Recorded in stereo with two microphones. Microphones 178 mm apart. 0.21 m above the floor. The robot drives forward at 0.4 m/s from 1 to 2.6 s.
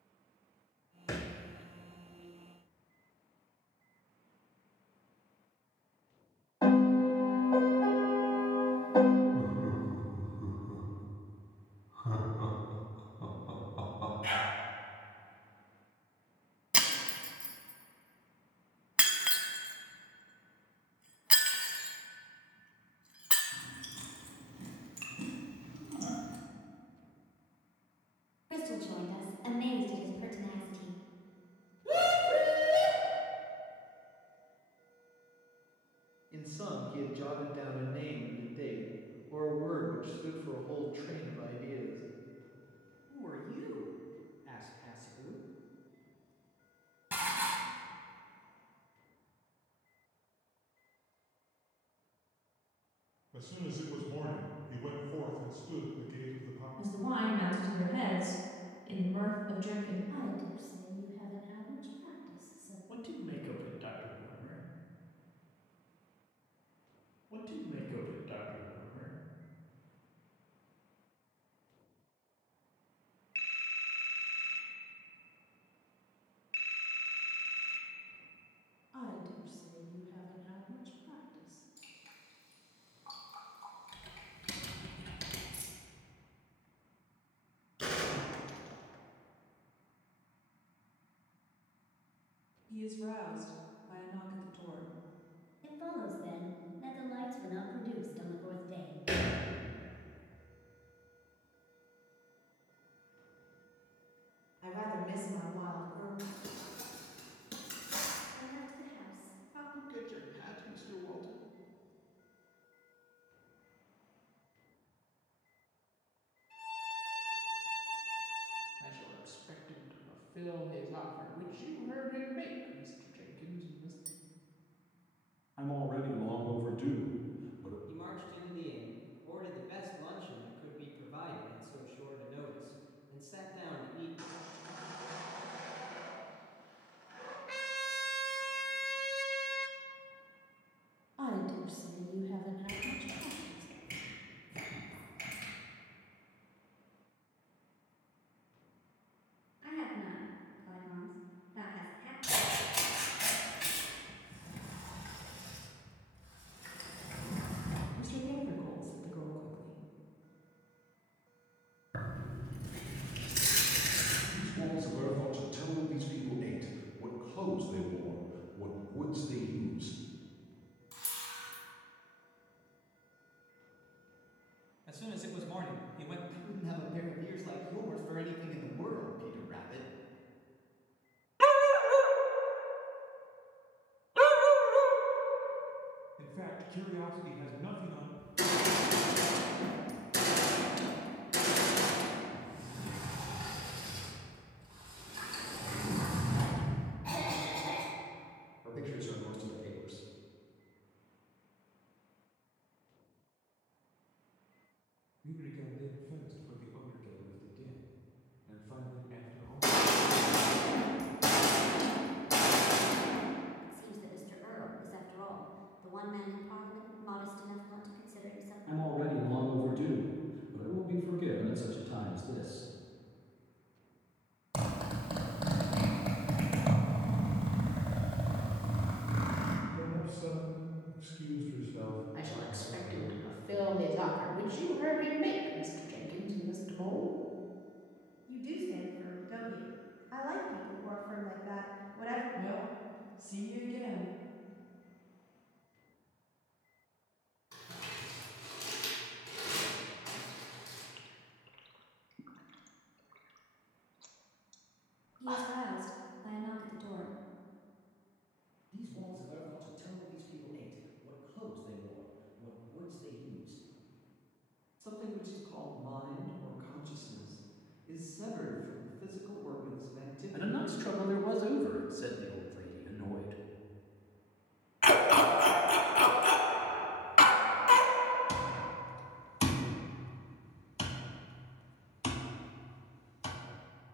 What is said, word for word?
Crystal joined us, amazed at his pertinacity. In some, he had jotted down a name and a date, or a word which stood for a whole train of ideas. "Who are you?" asked Hasibu. As soon as it was morning, he went forth and stood at the gate of the palace. As the wine mounted to their heads, in the mirth of drinking. I dare say you have an average practice, sir. What do you make of it, Doctor Warner? What do you make of it, Doctor Warner? I dare say you have an average practice. He is roused by a knock at the door. It follows, then, that the lights were not produced on the fourth day. I rather miss my wild girl. I left the house. How you get your hat, Mister Walton? I shall expect him to fulfill his offer, which you heard him make, Mister Jenkins. Mister I'm already long overdue. But he marched into the inn, ordered the best luncheon that could be provided at so short a notice, and sat down to eat. I dare say you haven't had much practice. I have none, Polyhorns. Thou hast happened. Mister Gathergold, said the girl quickly. These walls of earth ought to tell what these people ate, what clothes they wore, what woods they used. As soon as it was morning, he went. I wouldn't have a pair of ears like yours for anything in the world, Peter Rabbit. In fact, curiosity has nothing on. Our pictures are in most of the papers. We began then first for the owner gate of the den, and finally after all. It seems that Mister Earl is, after all, the one man in Parliament modest enough not to consider himself. I'm already long overdue, but I won't be forgiven at such a time as this. Perhaps, uh, excuse yourself. I shall expect him to fulfill his offer, which you heard him make, Mister Jenkins and Mister Mole. You do stand firm, don't you? I like people who are firm like that, whatever. Well, see you again. He is roused by a knock at the door. These walls of earth ought to tell what these people ate, what clothes they wore, what words they used. Something which is called mind or consciousness is severed from the physical organs of activity. And a nice trouble there was over it, said the old lady, annoyed.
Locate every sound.
1.1 s a thud: 20° left (ahead or behind), 0.7 m; by 1.4 s 15° left (ahead or behind), 0.8 m
6.6 s a piano: 20° left (ahead or behind), 0.9 m
9.3 s laughter: 10° left (ahead or behind), 1.6 m
14.2 s a dog barking: 60° right (ahead or behind), 2 m
16.7 s breaking glass: 5° right (ahead or behind), 0.6 m
23.5 s chewing: 35° right (ahead or behind), 1.1 m
28.5 s a woman speaking: 30° left (ahead or behind), 1.6 m
31.9 s a scream: 25° right (ahead or behind), 1.2 m
36.3 s a man speaking: 10° right (ahead or behind), 1.6 m
43.1 s a man speaking: 10° left (ahead or behind), 1.0 m
47.1 s dishes clattering: 10° right (ahead or behind), 0.8 m
53.3 s a man speaking: 25° right (ahead or behind), 1.3 m
56.8 s a woman speaking: 40° right (ahead or behind), 2 m
60.1 s a woman speaking: 45° right (ahead or behind), 2 m
62.9 s a man speaking: 30° left (ahead or behind), 1.4 m
67.3 s a man speaking: 25° left (ahead or behind), 1.4 m
73.3 s a phone ringing: 20° left (ahead or behind), 0.5 m
78.9 s a woman speaking: centre (ahead or behind), 1.8 m
81.8 s dripping: 40° right (ahead or behind), 2.0 m
83.9 s typing on a keyboard: 70° right (ahead or behind), 1.1 m
85.5 s a dropped coin: 45° left (ahead or behind), 1.7 m
87.8 s a gunshot: 5° left (ahead or behind), 1.0 m
92.7 s a woman speaking: 15° left (ahead or behind), 1.6 m
95.6 s a woman speaking: centre (ahead or behind), 1.4 m
99.1 s a thud: 10° right (ahead or behind), 2.5 m
104.6 s a woman speaking: 45° right (ahead or behind), 1.8 m
106.2 s crumpling: 5° left (ahead or behind), 2.0 m
108.3 s a woman speaking: 55° right (ahead or behind), 1.7 m
109.7 s a man speaking: 25° left (ahead or behind), 1.3 m
116.5 s a violin: 35° left (ahead or behind), 1.4 m
118.8 s a woman speaking: 15° right (ahead or behind), 1.0 m
124.0 s tapping: 25° right (ahead or behind), 0.5 m
125.6 s a man speaking: 10° left (ahead or behind), 1.2 m
127.9 s a man speaking: 30° left (ahead or behind), 1.1 m
134.2 s sawing: 5° right (ahead or behind), 2 m
137.5 s a trumpet: centre (ahead or behind), 0.6 m
141.2 s a woman speaking: 30° right (ahead or behind), 1.1 m
142.7 s a pop: 55° right (ahead or behind), 2.0 m
149.6 s a woman speaking: 30° right (ahead or behind), 1.6 m
152.2 s scissors: centre (ahead or behind), 1.6 m
154.1 s a sliding door: 15° left (ahead or behind), 1.3 m
158.0 s a woman speaking: 10° left (ahead or behind), 1.7 m
161.9 s tearing paper: 65° right (ahead or behind), 1.5 m
164.3 s a man speaking: 10° right (ahead or behind), 1.8 m
170.9 s a camera shutter: 20° left (ahead or behind), 2.5 m
174.9 s a man speaking: 5° right (ahead or behind), 1.3 m
176.3 s a man speaking: 5° left (ahead or behind), 1.4 m
181.4 s a dog barking: 5° right (ahead or behind), 0.8 m
186.2 s a man speaking: 25° right (ahead or behind), 1.2 m
188.2 s a gunshot: 70° right (ahead or behind), 1.0 m
192.3 s a sliding door: 30° right (ahead or behind), 1.7 m
197.0 s a cough: 5° left (ahead or behind), 1.6 m
198.6 s a man speaking: 5° right (ahead or behind), 1.9 m
205.2 s a man speaking: 10° right (ahead or behind), 1.2 m
209.4 s a gunshot: 15° left (ahead or behind), 1.3 m
213.6 s a woman speaking: 15° left (ahead or behind), 1.2 m
218.7 s a man speaking: 40° right (ahead or behind), 2 m
224.5 s a zipper: 30° right (ahead or behind), 1.7 m
229.7 s a man speaking: 45° right (ahead or behind), 2.0 m
232.1 s a woman speaking: 15° right (ahead or behind), 1.8 m
238.3 s a woman speaking: 20° right (ahead or behind), 1.1 m
242.3 s a woman speaking: 25° right (ahead or behind), 1.8 m
247.5 s crumpling: 20° left (ahead or behind), 2.5 m
251.0 s a gasp: 35° right (ahead or behind), 0.7 m
255.2 s a woman speaking: 25° right (ahead or behind), 1.5 m
258.7 s a man speaking: 35° right (ahead or behind), 2.5 m
264.8 s a man speaking: 10° right (ahead or behind), 1.8 m
270.3 s a man speaking: 15° left (ahead or behind), 1.0 m
274.8 s a dog barking: 50° left (ahead or behind), 0.6 m
278.3 s an alarm clock: 35° left (ahead or behind), 0.6 m